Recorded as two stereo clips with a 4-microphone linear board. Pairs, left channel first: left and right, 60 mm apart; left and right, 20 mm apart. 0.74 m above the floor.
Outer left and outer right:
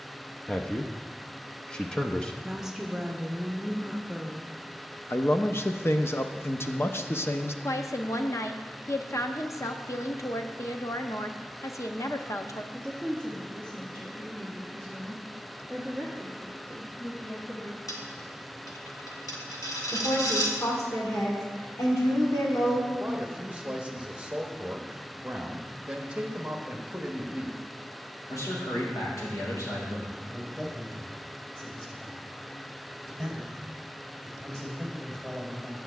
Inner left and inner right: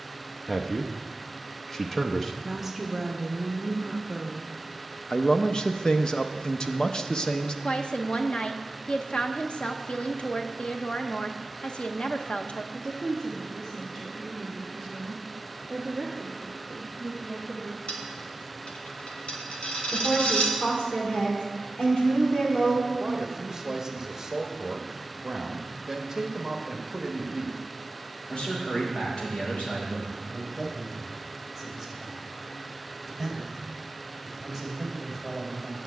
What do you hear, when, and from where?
0.5 s a man speaking: 15° left (ahead or behind), 0.5 m
2.4 s a woman speaking: 5° right (ahead or behind), 1.0 m
5.1 s a man speaking: 40° left (ahead or behind), 0.6 m
7.6 s a woman speaking: 55° left (ahead or behind), 0.7 m
12.7 s a woman speaking: 25° left (ahead or behind), 1.4 m
17.9 s a dropped coin: 85° left, 1.5 m
19.9 s a woman speaking: 70° left (ahead or behind), 2 m
23.0 s a man speaking: 15° right (ahead or behind), 1.2 m
28.3 s a man speaking: 70° left (ahead or behind), 3 m
30.2 s a man speaking: 5° left (ahead or behind), 3 m